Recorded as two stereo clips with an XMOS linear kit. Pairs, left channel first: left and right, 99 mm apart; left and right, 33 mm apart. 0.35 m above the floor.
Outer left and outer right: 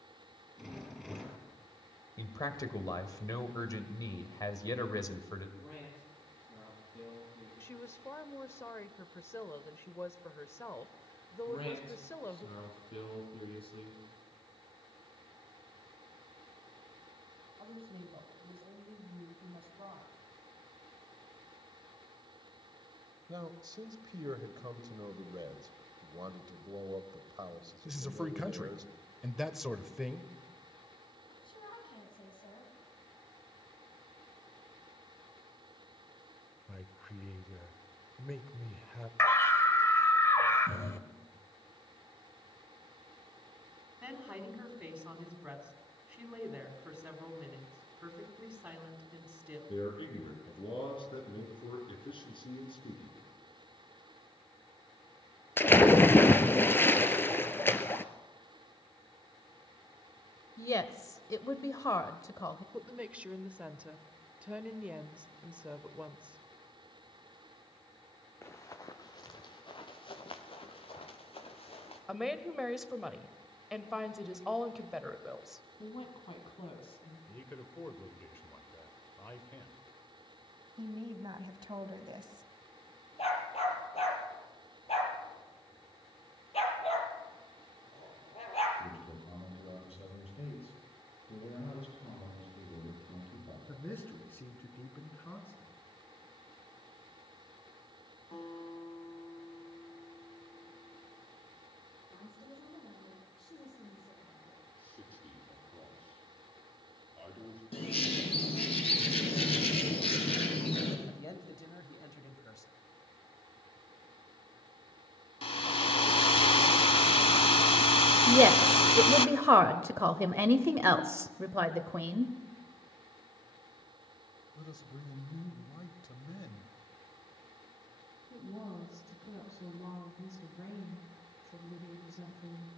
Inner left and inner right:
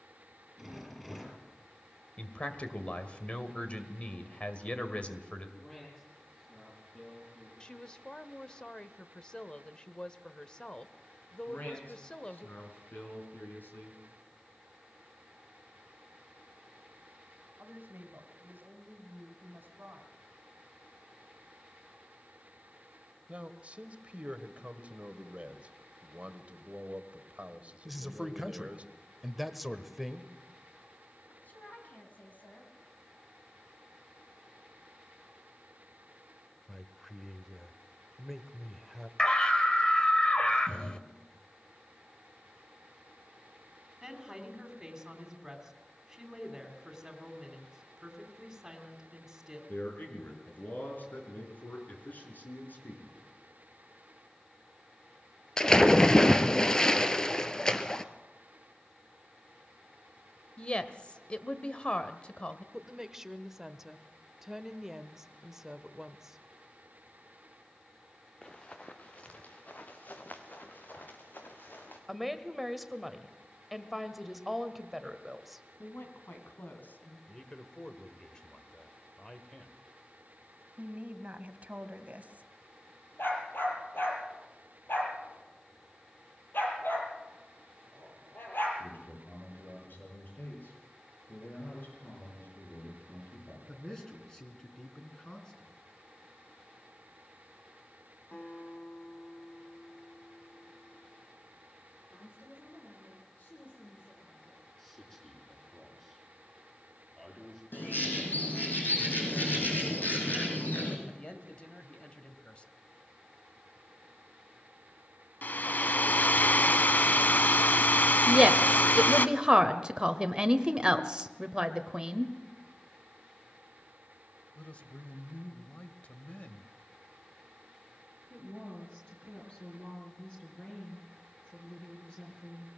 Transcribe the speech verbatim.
In practical life, no urgent need has yet arisen for the Right. Uh, Bill, you She was far more sorry for Priscilla than she was for herself, though it was Right. Priscilla who Uh, Bill, previously. Others label, it is only you who must rot. Now, since Peter had come to know the Reds, who wanted to blow up the palaces This is a of the free country, millionaires, and that sort of thing. Sir, I can't say so. My creator, make me happy. Then, hiding her face on his breast, she lay there for several minutes, perfectly silent and still. They are ignorant of laws that make for efficiency and speed. Yes, it would be hard to call him. Put the mixture in the center, turn in the ends, and serve at once. A man who marries for money and finds it is all in Confederate bills. They went quite close. He could afford litigation like that. I can't. You need not have told her this. Critical comment about the Southern states. The warehouse columns were twenty-five. The mystery seemed to deepen constantly. Johnston is on the way. She is being selected. Sixty across. Idols. At the end of the dinner, he entered in person. Yes, it would be hard to call him anything else, replied the Queen. Let us bring a new light to men. It was to put up so long with Mister Vrain, said Lydia resentfully.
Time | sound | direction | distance
0.6 | a rattle | centre (ahead or behind) | 6.5 m
2.2 | a man speaking | 35° left (ahead or behind) | 1.8 m
5.6 | a man speaking | 20° left (ahead or behind) | 7.5 m
7.6 | a woman speaking | 25° left (ahead or behind) | 0.9 m
11.5 | a man speaking | 65° left (ahead or behind) | 4.5 m
17.6 | a woman speaking | 60° right (ahead or behind) | 2 m
23.3 | a man speaking | 40° right (ahead or behind) | 1.3 m
27.9 | a man speaking | 5° right (ahead or behind) | 1.1 m
31.3 | a woman speaking | 50° left (ahead or behind) | 3.5 m
36.7 | a man speaking | 5° left (ahead or behind) | 1.1 m
39.2 | a scream | 25° left (ahead or behind) | 1.6 m
44.0 | a woman speaking | 10° right (ahead or behind) | 3 m
49.7 | a man speaking | 55° left (ahead or behind) | 5.5 m
55.6 | a splash | 20° left (ahead or behind) | 1.0 m
60.6 | a woman speaking | 30° left (ahead or behind) | 1.1 m
62.7 | a woman speaking | 15° right (ahead or behind) | 0.8 m
68.4 | running footsteps | 25° left (ahead or behind) | 1.4 m
72.1 | a woman speaking | 5° right (ahead or behind) | 1.3 m
75.8 | a woman speaking | 65° left (ahead or behind) | 3 m
77.3 | a man speaking | 20° left (ahead or behind) | 1.5 m
80.8 | a woman speaking | 45° right (ahead or behind) | 1.8 m
83.2 | a dog barking | 85° left | 4 m
88.8 | a man speaking | 70° left (ahead or behind) | 8.5 m
93.7 | a man speaking | 20° left (ahead or behind) | 3.5 m
98.3 | a guitar | 55° left (ahead or behind) | 3 m
102.1 | a woman speaking | 55° left (ahead or behind) | 10 m
104.8 | a man speaking | 15° left (ahead or behind) | 7.5 m
107.7 | a bird | 65° left (ahead or behind) | 4.5 m
111.1 | a man speaking | 35° left (ahead or behind) | 1.7 m
115.4 | a hair dryer | 65° left (ahead or behind) | 0.7 m
118.3 | a woman speaking | 25° right (ahead or behind) | 1.1 m
124.5 | a man speaking | 40° left (ahead or behind) | 1.2 m
128.3 | a woman speaking | 30° left (ahead or behind) | 6.5 m